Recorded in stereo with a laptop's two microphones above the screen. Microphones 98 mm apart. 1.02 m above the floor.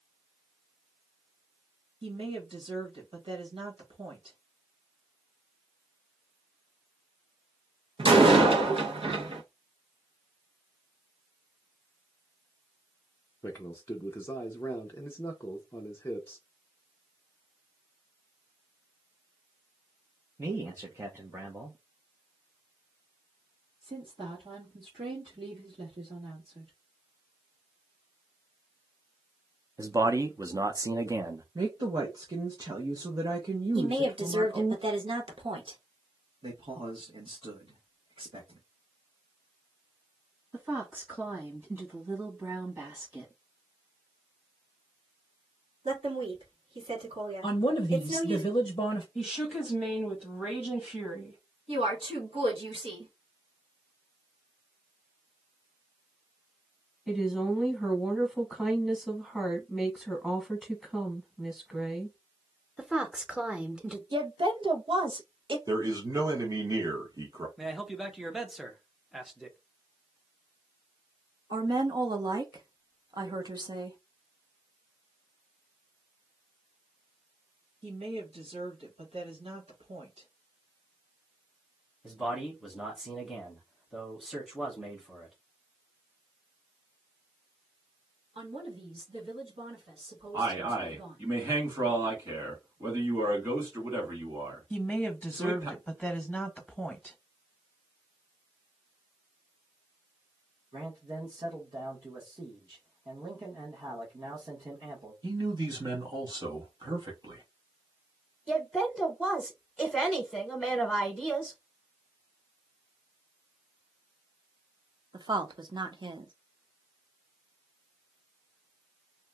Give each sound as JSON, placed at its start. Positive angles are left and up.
{"t": 2.0, "sound": "a woman speaking", "side_deg": -70, "distance_m": 1.4}
{"t": 8.0, "sound": "a door slam", "side_deg": -60, "distance_m": 0.6}
{"t": 13.4, "sound": "a man speaking", "side_deg": 25, "distance_m": 0.6}
{"t": 20.4, "sound": "a man speaking", "side_deg": -25, "distance_m": 0.7}
{"t": 23.8, "sound": "a woman speaking", "side_deg": -55, "distance_m": 1.4}
{"t": 29.8, "sound": "a man speaking", "side_deg": -35, "distance_m": 0.6}
{"t": 31.6, "sound": "a woman speaking", "side_deg": -35, "distance_m": 0.6}
{"t": 33.8, "sound": "a woman speaking", "side_deg": -65, "distance_m": 1.0}
{"t": 36.4, "sound": "a man speaking", "side_deg": -65, "distance_m": 1.1}
{"t": 40.5, "sound": "a woman speaking", "side_deg": -25, "distance_m": 1.6}
{"t": 45.9, "sound": "a woman speaking", "side_deg": -65, "distance_m": 1.6}
{"t": 47.4, "sound": "a woman speaking", "side_deg": 50, "distance_m": 0.7}
{"t": 49.1, "sound": "a woman speaking", "side_deg": -20, "distance_m": 1.2}
{"t": 51.7, "sound": "a woman speaking", "side_deg": -80, "distance_m": 1.9}
{"t": 57.1, "sound": "a woman speaking", "side_deg": -5, "distance_m": 1.2}
{"t": 62.8, "sound": "a woman speaking", "side_deg": -10, "distance_m": 0.7}
{"t": 64.1, "sound": "a woman speaking", "side_deg": -55, "distance_m": 0.6}
{"t": 65.7, "sound": "a man speaking", "side_deg": -35, "distance_m": 0.8}
{"t": 67.6, "sound": "a man speaking", "side_deg": -5, "distance_m": 0.6}
{"t": 71.5, "sound": "a woman speaking", "side_deg": -45, "distance_m": 0.8}
{"t": 77.8, "sound": "a woman speaking", "side_deg": -80, "distance_m": 1.4}
{"t": 82.0, "sound": "a man speaking", "side_deg": -5, "distance_m": 1.3}
{"t": 88.3, "sound": "a woman speaking", "side_deg": -80, "distance_m": 1.9}
{"t": 90.3, "sound": "a man speaking", "side_deg": -30, "distance_m": 1.6}
{"t": 94.7, "sound": "a woman speaking", "side_deg": 0, "distance_m": 1.0}
{"t": 100.7, "sound": "a man speaking", "side_deg": -45, "distance_m": 1.0}
{"t": 105.2, "sound": "a man speaking", "side_deg": -45, "distance_m": 1.2}
{"t": 108.5, "sound": "a woman speaking", "side_deg": 5, "distance_m": 0.9}
{"t": 115.1, "sound": "a woman speaking", "side_deg": -50, "distance_m": 0.6}